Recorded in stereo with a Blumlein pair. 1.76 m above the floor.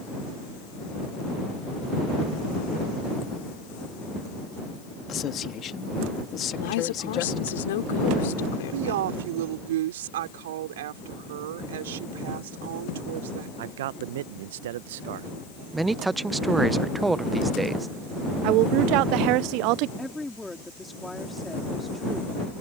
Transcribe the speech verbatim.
Association? The secretary suggested is no ghost. Okay. The awful little goose I called after her as she passed on towards that. I've got the mitten instead of the scarf. Many touching stories are told of these days. I will root out the heresy altogether. Every word that the squire said was true.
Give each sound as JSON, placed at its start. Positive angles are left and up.
{"t": 5.1, "sound": "a man speaking", "azimuth_deg": 30}
{"t": 6.5, "sound": "a woman speaking", "azimuth_deg": 55}
{"t": 8.7, "sound": "a woman speaking", "azimuth_deg": -55}
{"t": 13.6, "sound": "a man speaking", "azimuth_deg": -55}
{"t": 15.7, "sound": "a man speaking", "azimuth_deg": -10}
{"t": 18.4, "sound": "a woman speaking", "azimuth_deg": -40}
{"t": 20.0, "sound": "a woman speaking", "azimuth_deg": 5}